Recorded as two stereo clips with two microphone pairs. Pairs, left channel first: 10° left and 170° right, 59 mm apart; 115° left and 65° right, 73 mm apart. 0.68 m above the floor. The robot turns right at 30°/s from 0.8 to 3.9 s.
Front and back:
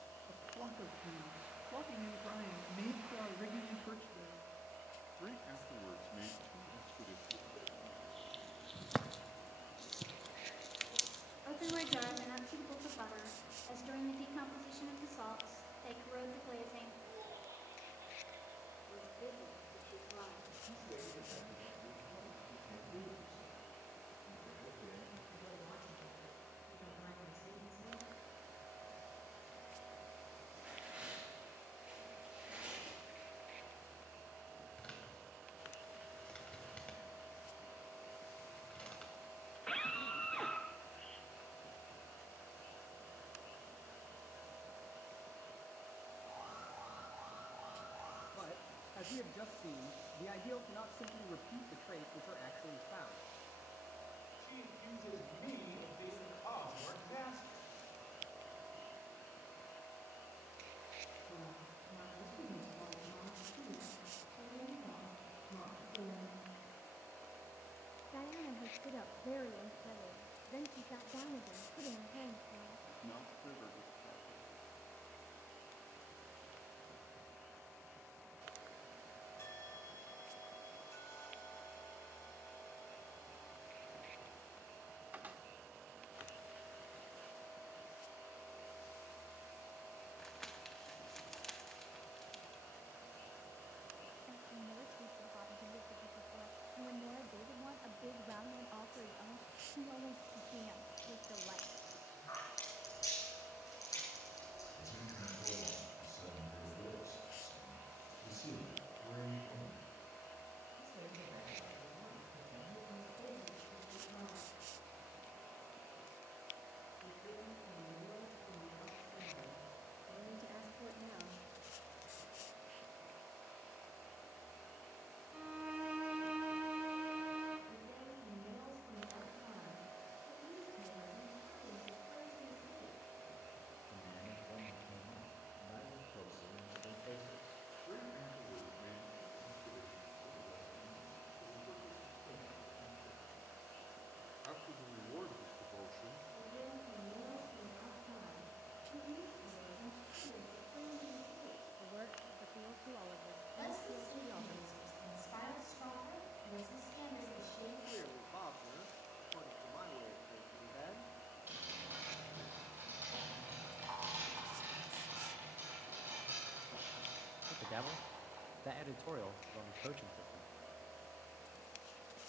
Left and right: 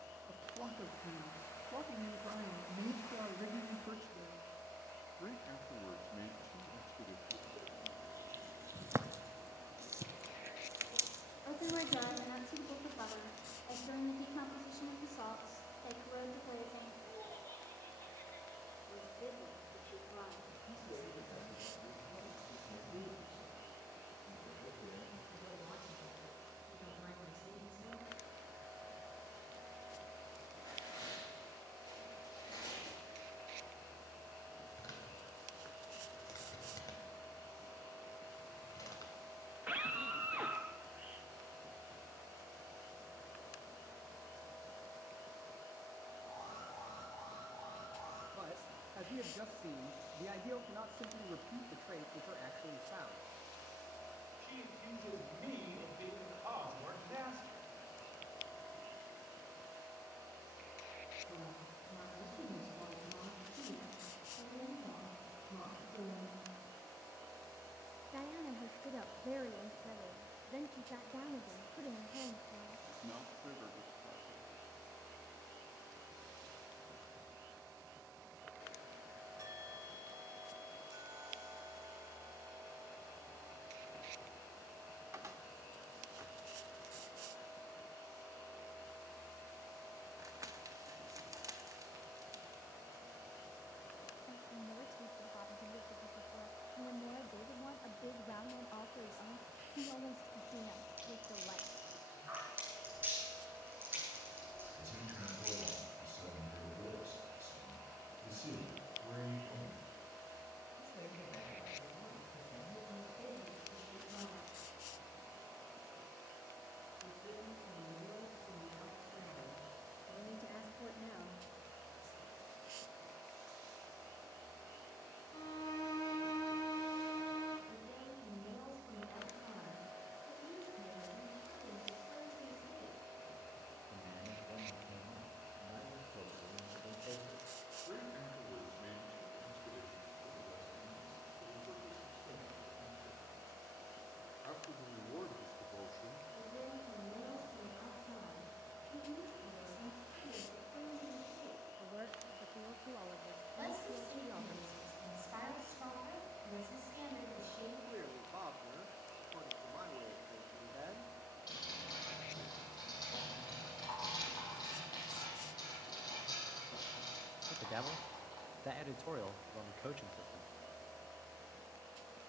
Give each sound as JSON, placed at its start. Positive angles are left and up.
{"t": 0.3, "sound": "a man speaking", "azimuth_deg": -140, "distance_m": 1.2}
{"t": 5.2, "sound": "a man speaking", "azimuth_deg": 85, "distance_m": 0.8}
{"t": 7.3, "sound": "crushing", "azimuth_deg": -70, "distance_m": 0.5}
{"t": 11.4, "sound": "a woman speaking", "azimuth_deg": 90, "distance_m": 2.0}
{"t": 17.0, "sound": "laughter", "azimuth_deg": 170, "distance_m": 2.5}
{"t": 18.9, "sound": "a woman speaking", "azimuth_deg": 55, "distance_m": 2.0}
{"t": 20.7, "sound": "a man speaking", "azimuth_deg": 90, "distance_m": 8.0}
{"t": 25.3, "sound": "a woman speaking", "azimuth_deg": 40, "distance_m": 8.5}
{"t": 30.6, "sound": "tearing paper", "azimuth_deg": 120, "distance_m": 9.0}
{"t": 34.8, "sound": "a man speaking", "azimuth_deg": 80, "distance_m": 3.5}
{"t": 39.5, "sound": "a scream", "azimuth_deg": -45, "distance_m": 0.6}
{"t": 46.2, "sound": "an alarm", "azimuth_deg": 130, "distance_m": 8.5}
{"t": 48.3, "sound": "a man speaking", "azimuth_deg": -20, "distance_m": 0.9}
{"t": 54.4, "sound": "a man speaking", "azimuth_deg": -5, "distance_m": 3.0}
{"t": 61.3, "sound": "a woman speaking", "azimuth_deg": 50, "distance_m": 9.0}
{"t": 68.1, "sound": "a woman speaking", "azimuth_deg": 10, "distance_m": 0.7}
{"t": 72.9, "sound": "a man speaking", "azimuth_deg": 10, "distance_m": 1.0}
{"t": 79.4, "sound": "a bell", "azimuth_deg": -25, "distance_m": 1.6}
{"t": 85.1, "sound": "a cupboard door", "azimuth_deg": -115, "distance_m": 1.1}
{"t": 90.2, "sound": "crumpling", "azimuth_deg": -70, "distance_m": 1.0}
{"t": 94.3, "sound": "a woman speaking", "azimuth_deg": 120, "distance_m": 0.6}
{"t": 101.0, "sound": "a rattle", "azimuth_deg": 0, "distance_m": 7.5}
{"t": 104.8, "sound": "a man speaking", "azimuth_deg": 0, "distance_m": 4.5}
{"t": 110.8, "sound": "a man speaking", "azimuth_deg": 170, "distance_m": 4.0}
{"t": 112.9, "sound": "a woman speaking", "azimuth_deg": 20, "distance_m": 5.0}
{"t": 117.0, "sound": "a woman speaking", "azimuth_deg": 35, "distance_m": 8.0}
{"t": 120.1, "sound": "a woman speaking", "azimuth_deg": 180, "distance_m": 1.3}
{"t": 125.3, "sound": "a violin", "azimuth_deg": 125, "distance_m": 2.0}
{"t": 127.7, "sound": "a woman speaking", "azimuth_deg": 160, "distance_m": 5.5}
{"t": 133.9, "sound": "a man speaking", "azimuth_deg": -15, "distance_m": 1.8}
{"t": 137.8, "sound": "a man speaking", "azimuth_deg": 35, "distance_m": 9.0}
{"t": 144.4, "sound": "a man speaking", "azimuth_deg": 85, "distance_m": 2.0}
{"t": 146.3, "sound": "a woman speaking", "azimuth_deg": 145, "distance_m": 7.0}
{"t": 151.8, "sound": "a woman speaking", "azimuth_deg": -125, "distance_m": 0.7}
{"t": 153.6, "sound": "a woman speaking", "azimuth_deg": -5, "distance_m": 4.5}
{"t": 157.9, "sound": "a man speaking", "azimuth_deg": -20, "distance_m": 1.2}
{"t": 161.5, "sound": "dripping", "azimuth_deg": 135, "distance_m": 4.0}
{"t": 167.5, "sound": "a man speaking", "azimuth_deg": -130, "distance_m": 0.5}